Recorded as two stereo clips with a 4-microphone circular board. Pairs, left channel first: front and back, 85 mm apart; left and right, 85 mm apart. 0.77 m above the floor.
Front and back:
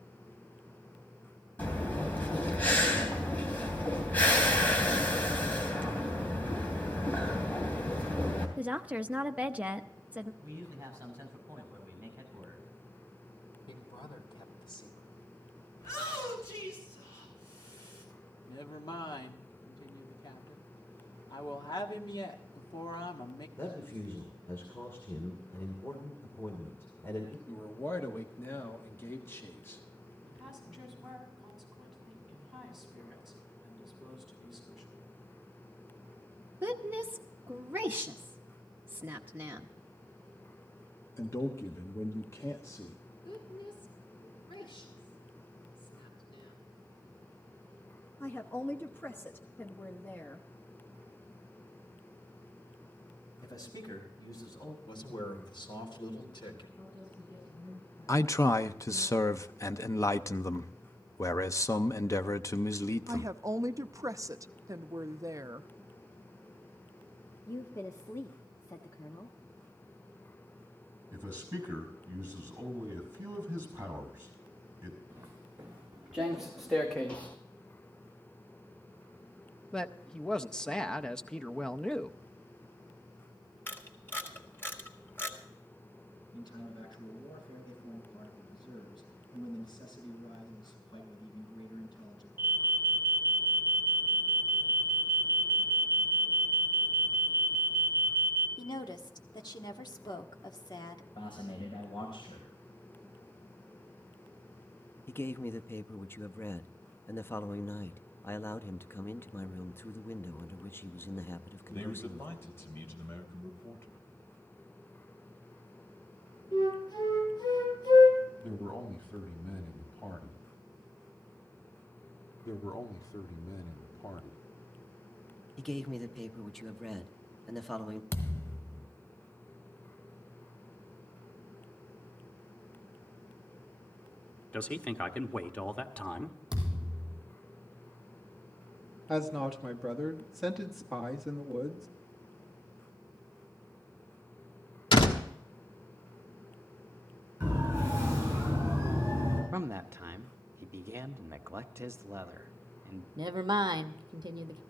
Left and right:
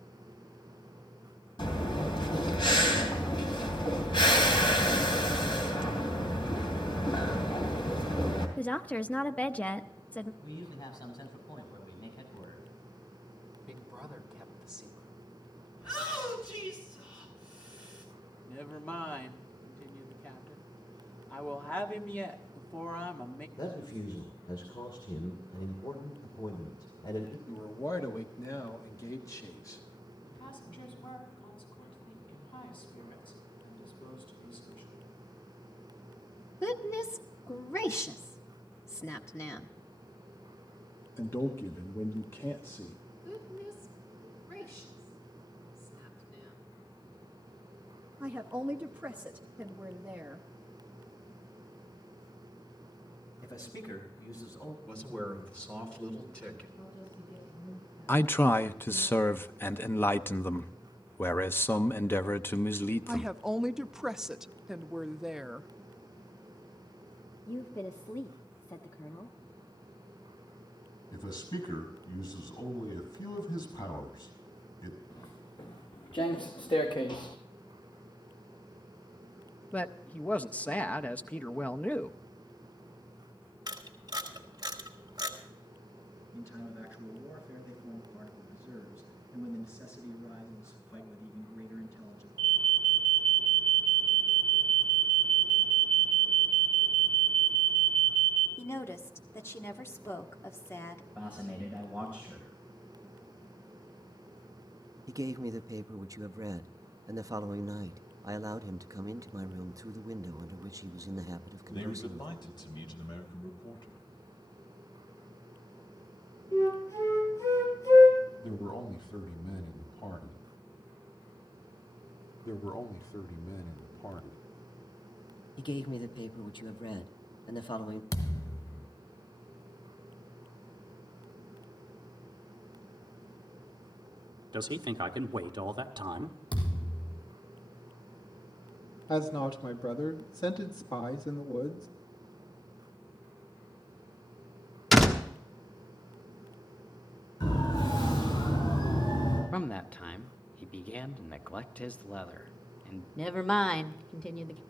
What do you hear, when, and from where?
1.6 s breathing: 70° left, 3 m
8.6 s a woman speaking: 135° left, 0.7 m
10.4 s a man speaking: 115° left, 5.5 m
13.7 s a woman speaking: 5° right, 3.5 m
15.8 s a shout: 55° left, 9 m
18.5 s a woman speaking: 20° left, 1.7 m
23.6 s a man speaking: 60° left, 2.5 m
27.5 s a man speaking: 55° left, 1.5 m
30.2 s a woman speaking: 95° left, 7 m
36.6 s a woman speaking: 125° left, 1.0 m
41.2 s a man speaking: 40° left, 1.3 m
43.2 s a woman speaking: 25° left, 7 m
48.2 s a woman speaking: 35° right, 1.0 m
53.4 s a man speaking: 45° left, 5 m
54.9 s a man speaking: 15° left, 3.5 m
56.8 s a woman speaking: 50° left, 5.5 m
58.1 s a man speaking: 35° left, 0.6 m
63.1 s a woman speaking: 170° right, 0.5 m
67.5 s a woman speaking: 45° left, 0.9 m
71.1 s a man speaking: 115° left, 5.5 m
75.1 s footsteps: 115° left, 3 m; by 77.4 s 65° left, 1.9 m
79.7 s a man speaking: 60° left, 0.5 m
83.7 s a camera shutter: 60° right, 1.9 m
86.3 s a man speaking: 35° left, 7 m
92.4 s an alarm: 130° left, 1.5 m
98.6 s a woman speaking: 30° left, 1.3 m
101.2 s a man speaking: 20° left, 4.5 m
105.1 s a man speaking: 55° right, 0.6 m
111.7 s a man speaking: 60° left, 3 m
116.5 s a flute: 40° left, 4 m
118.4 s a man speaking: 70° left, 4 m
122.4 s a man speaking: 45° left, 1.2 m
125.6 s a man speaking: 85° left, 1.0 m
128.1 s a thud: 55° left, 0.8 m
134.5 s a man speaking: 75° right, 1.1 m
136.5 s a thud: 100° left, 4 m
139.1 s a woman speaking: 90° left, 1.5 m
144.9 s a door slam: straight ahead, 1.3 m
147.4 s a siren: 110° left, 9 m; by 149.4 s 115° left, 8.5 m
149.5 s a man speaking: 150° left, 0.6 m
153.2 s a woman speaking: 165° left, 0.8 m